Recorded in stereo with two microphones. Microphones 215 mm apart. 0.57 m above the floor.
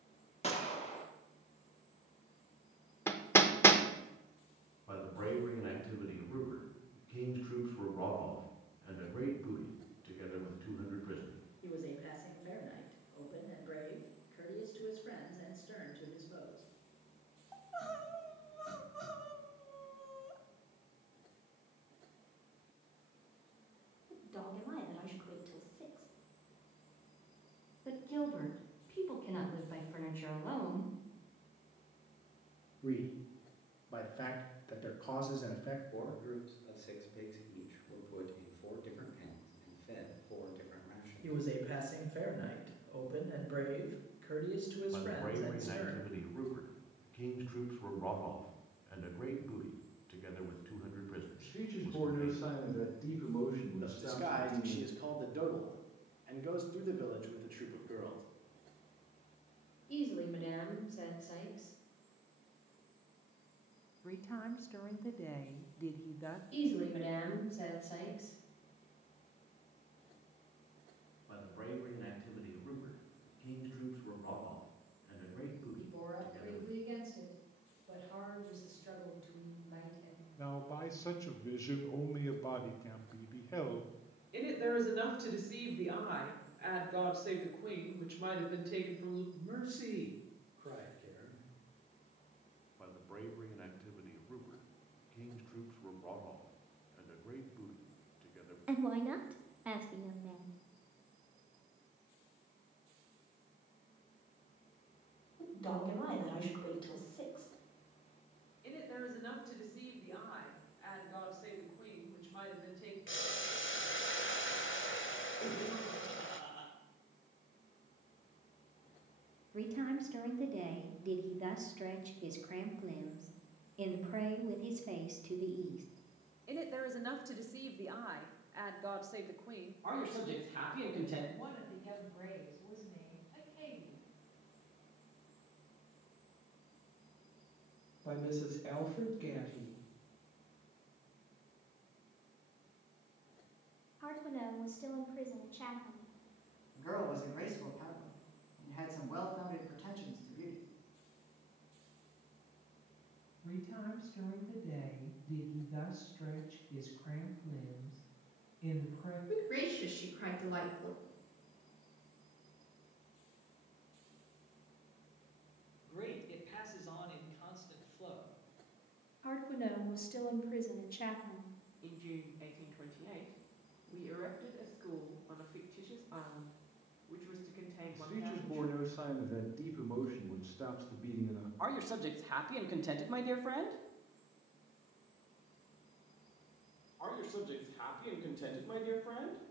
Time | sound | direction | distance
0.4 | a gunshot | 30° left (ahead or behind) | 1.1 m
3.1 | hammering | 10° left (ahead or behind) | 0.6 m
4.9 | a man speaking | 20° left (ahead or behind) | 4 m
11.6 | a man speaking | 65° left (ahead or behind) | 1.3 m
17.5 | crying | centre (ahead or behind) | 0.8 m
24.1 | a woman speaking | 5° right (ahead or behind) | 1.6 m
27.9 | a woman speaking | 10° left (ahead or behind) | 1.7 m
32.8 | a man speaking | 20° left (ahead or behind) | 1.0 m
35.9 | a man speaking | 50° left (ahead or behind) | 1.7 m
41.2 | a man speaking | 60° right (ahead or behind) | 1.8 m
44.9 | a man speaking | 5° left (ahead or behind) | 1.5 m
51.4 | a man speaking | 15° left (ahead or behind) | 2.5 m
53.8 | a man speaking | 45° right (ahead or behind) | 1.3 m
59.9 | a woman speaking | 35° left (ahead or behind) | 1.3 m
64.0 | a woman speaking | 10° left (ahead or behind) | 0.6 m
66.5 | a woman speaking | 30° left (ahead or behind) | 4 m
71.3 | a man speaking | 50° left (ahead or behind) | 3.5 m
75.8 | a woman speaking | 65° right (ahead or behind) | 3 m
80.4 | a man speaking | 15° left (ahead or behind) | 0.7 m
84.3 | a woman speaking | 50° right (ahead or behind) | 1.9 m
89.3 | a man speaking | 40° right (ahead or behind) | 1.2 m
92.8 | a man speaking | 5° left (ahead or behind) | 1.1 m
98.7 | a woman speaking | 5° right (ahead or behind) | 0.6 m
105.4 | a woman speaking | 20° left (ahead or behind) | 3.5 m
108.6 | a woman speaking | 15° left (ahead or behind) | 3 m
113.1 | boiling | 65° left (ahead or behind) | 0.5 m
115.4 | laughter | 40° left (ahead or behind) | 1.8 m
119.5 | a woman speaking | 35° right (ahead or behind) | 0.9 m
126.5 | a woman speaking | 15° right (ahead or behind) | 0.7 m
129.8 | a man speaking | 40° right (ahead or behind) | 1.7 m
131.3 | a woman speaking | 20° left (ahead or behind) | 4 m
138.0 | a woman speaking | 30° left (ahead or behind) | 2.5 m
144.0 | a woman speaking | 10° left (ahead or behind) | 1.2 m
146.8 | a man speaking | 25° left (ahead or behind) | 4 m
153.4 | a woman speaking | 35° left (ahead or behind) | 3.5 m
159.3 | a woman speaking | 60° left (ahead or behind) | 2 m
165.8 | a man speaking | 30° left (ahead or behind) | 1.5 m
169.2 | a woman speaking | 45° left (ahead or behind) | 0.9 m
171.8 | a woman speaking | 15° right (ahead or behind) | 1.1 m
177.9 | a man speaking | 15° right (ahead or behind) | 1.1 m
181.6 | a man speaking | 15° right (ahead or behind) | 0.7 m
187.0 | a man speaking | 20° left (ahead or behind) | 1.2 m